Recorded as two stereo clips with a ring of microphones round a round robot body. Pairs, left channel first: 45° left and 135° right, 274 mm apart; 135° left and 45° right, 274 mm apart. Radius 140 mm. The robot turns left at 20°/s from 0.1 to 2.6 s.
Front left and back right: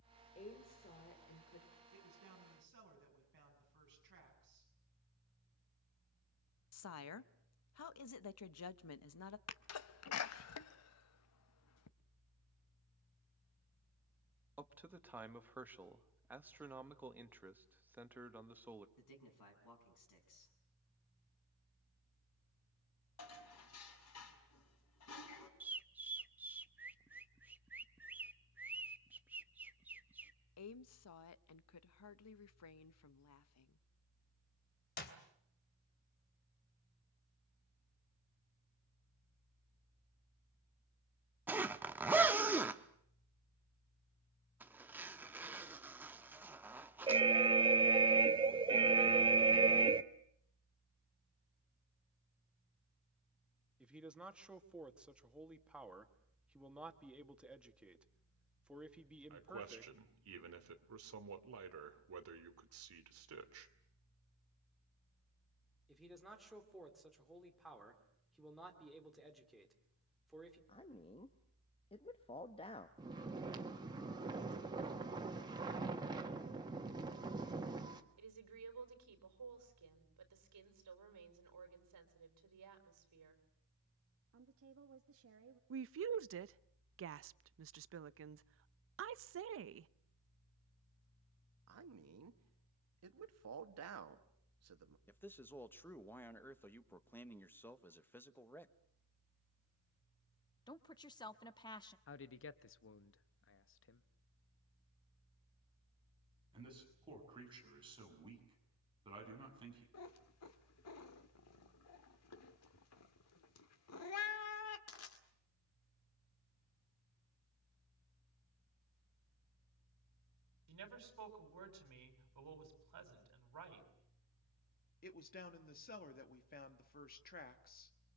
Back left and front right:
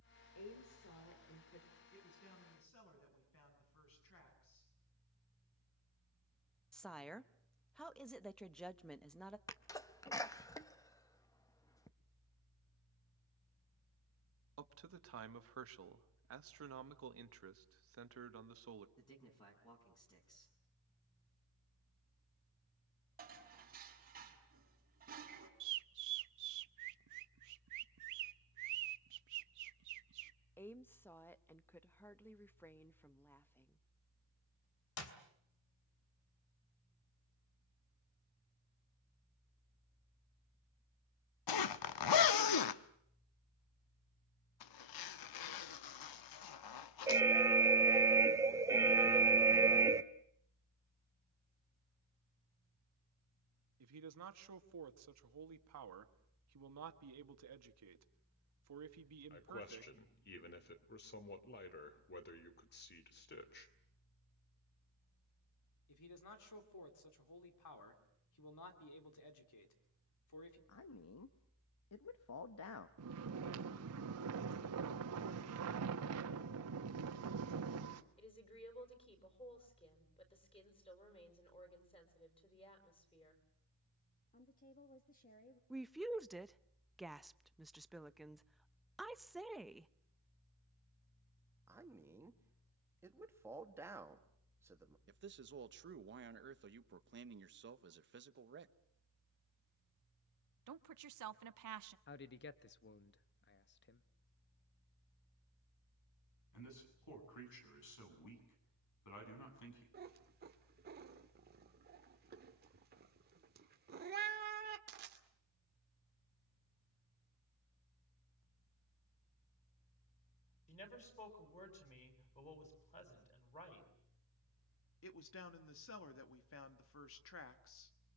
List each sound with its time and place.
0.3 s a woman speaking: 110° left, 3 m; by 1.8 s 80° left, 3 m
1.9 s a man speaking: 170° right, 8.5 m; by 4.7 s 175° left, 8.5 m
6.7 s a woman speaking: 50° left, 0.8 m
9.5 s a sneeze: 60° left, 0.9 m
14.6 s a man speaking: 55° right, 1.5 m
19.0 s a man speaking: 60° left, 7.5 m
23.2 s dishes clattering: 15° left, 5 m
25.6 s a bird: 50° right, 0.7 m
30.6 s a woman speaking: 55° left, 0.8 m
35.0 s a clap: 100° left, 3 m
41.5 s a zipper: 140° left, 0.8 m
47.1 s an alarm: 105° right, 1.0 m
53.8 s a man speaking: 50° right, 1.8 m
59.3 s a man speaking: 175° right, 2.5 m
65.9 s a man speaking: 135° left, 3 m
70.7 s a man speaking: 115° left, 1.1 m
73.0 s snoring: 60° right, 1.7 m
78.2 s a woman speaking: 155° right, 4.5 m
84.3 s a woman speaking: 170° right, 1.5 m
85.7 s a woman speaking: 135° right, 0.7 m
91.7 s a man speaking: 125° right, 1.7 m
95.1 s a man speaking: 35° right, 1.2 m
100.7 s a woman speaking: 30° right, 1.3 m
102.1 s a man speaking: 85° left, 0.8 m
106.5 s a man speaking: 150° left, 8.5 m
109.9 s a cat meowing: 10° left, 1.5 m
114.9 s crushing: 10° left, 2.5 m
120.7 s a man speaking: 160° right, 5.5 m
125.0 s a man speaking: 100° left, 1.6 m